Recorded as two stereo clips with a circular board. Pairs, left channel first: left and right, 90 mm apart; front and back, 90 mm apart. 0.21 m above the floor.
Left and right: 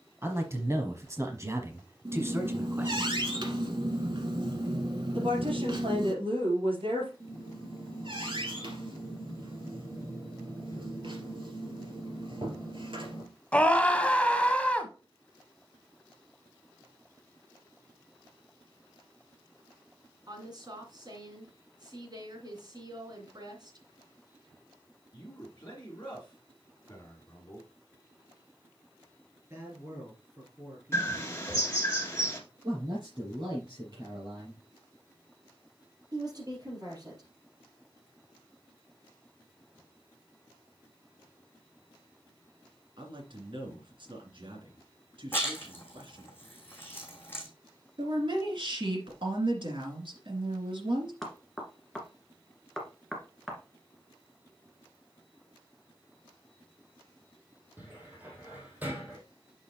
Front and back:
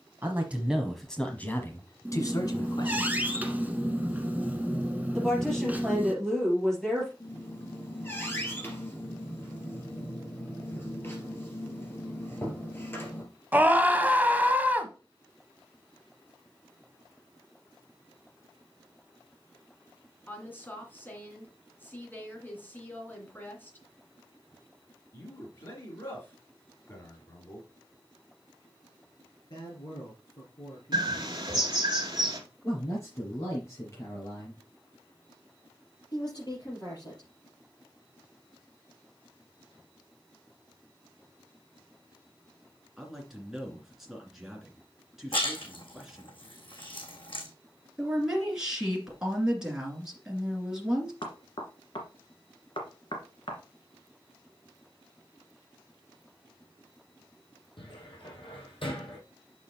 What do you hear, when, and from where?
0.2 s a man speaking: 130° right, 1.2 m; by 3.0 s 25° right, 2.0 m
2.0 s a squeak: 110° right, 1.3 m
5.2 s a woman speaking: 85° right, 4 m
7.2 s a squeak: 65° right, 2.5 m
13.5 s a scream: 140° left, 1.2 m
20.3 s a woman speaking: 65° right, 2.5 m
25.1 s a man speaking: 25° left, 2.5 m
29.5 s a man speaking: 30° right, 4.5 m
30.9 s a bird: 150° left, 1.3 m
32.6 s a man speaking: 55° right, 4 m
36.1 s a woman speaking: 45° right, 5 m
43.0 s a man speaking: 95° right, 2.5 m
45.3 s a splash: 25° left, 1.9 m
48.0 s a woman speaking: 95° right, 2.5 m
51.2 s knocking: straight ahead, 2 m
57.8 s a cupboard door: 20° right, 2.5 m